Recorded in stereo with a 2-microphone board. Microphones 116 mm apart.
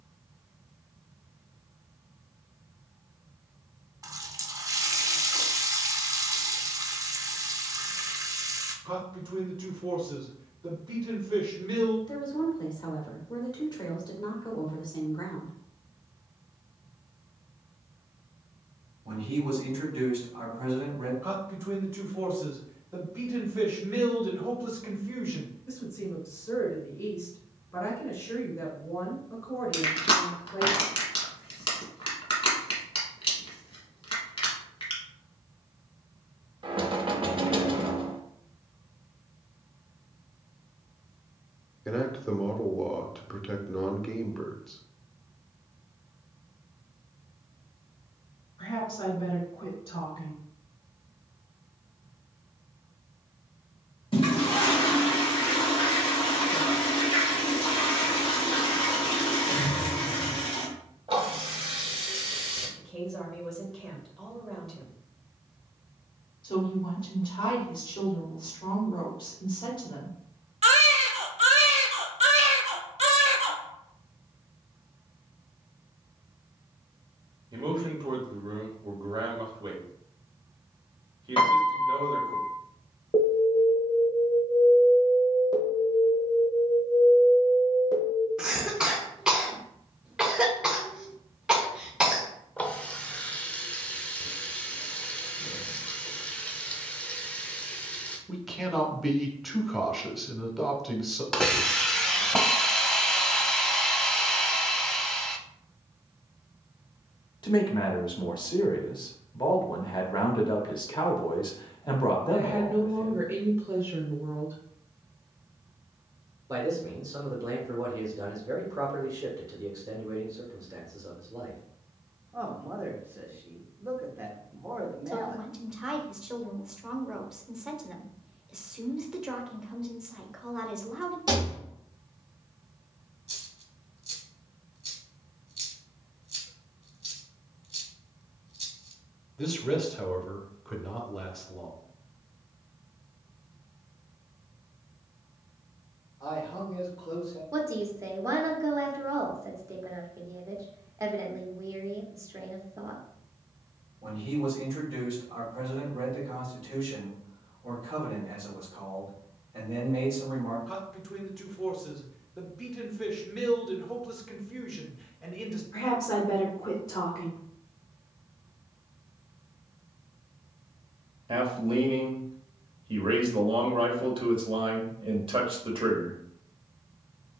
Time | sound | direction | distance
4.0 | a running tap | 30° right (ahead or behind) | 0.5 m
8.8 | a man speaking | 45° right (ahead or behind) | 1.8 m
12.1 | a woman speaking | 40° left (ahead or behind) | 1.2 m
19.1 | a man speaking | 60° right (ahead or behind) | 2.5 m
21.2 | a man speaking | 20° right (ahead or behind) | 2.5 m
25.7 | a woman speaking | 25° left (ahead or behind) | 1.5 m
29.7 | crushing | 50° left (ahead or behind) | 1.3 m
36.6 | knocking | 45° right (ahead or behind) | 0.6 m
41.9 | a man speaking | 5° left (ahead or behind) | 0.8 m
48.6 | a woman speaking | 45° left (ahead or behind) | 2 m
54.1 | a toilet flushing | 50° left (ahead or behind) | 1.7 m
61.1 | a running tap | 50° right (ahead or behind) | 1.6 m
62.8 | a woman speaking | 5° left (ahead or behind) | 1.9 m
66.4 | a woman speaking | 45° left (ahead or behind) | 1.6 m
70.6 | a baby crying | 70° right (ahead or behind) | 0.7 m
77.5 | a man speaking | 40° right (ahead or behind) | 1.4 m
81.4 | a piano | 50° left (ahead or behind) | 1.3 m
83.1 | an alarm | 40° left (ahead or behind) | 1.2 m
88.4 | a cough | 5° right (ahead or behind) | 1.1 m
92.6 | a running tap | 15° left (ahead or behind) | 0.6 m
98.3 | a man speaking | centre (ahead or behind) | 1.0 m
101.3 | a hiss | 5° left (ahead or behind) | 0.6 m
107.4 | a man speaking | 40° left (ahead or behind) | 1.1 m
112.3 | a woman speaking | 20° right (ahead or behind) | 1.0 m
116.5 | a man speaking | 30° right (ahead or behind) | 1.4 m
122.3 | a man speaking | 15° right (ahead or behind) | 0.9 m
125.1 | a woman speaking | 5° right (ahead or behind) | 0.9 m
131.3 | a rattle | 35° right (ahead or behind) | 0.9 m
133.3 | a dropped coin | 60° right (ahead or behind) | 0.8 m
139.4 | a man speaking | 5° left (ahead or behind) | 1.0 m
146.2 | a man speaking | 35° left (ahead or behind) | 1.7 m
147.5 | a woman speaking | 25° right (ahead or behind) | 1.0 m
154.0 | a man speaking | 55° right (ahead or behind) | 2.5 m
160.7 | a man speaking | centre (ahead or behind) | 1.1 m
165.7 | a woman speaking | 35° left (ahead or behind) | 1.1 m
171.3 | a man speaking | 50° right (ahead or behind) | 1.3 m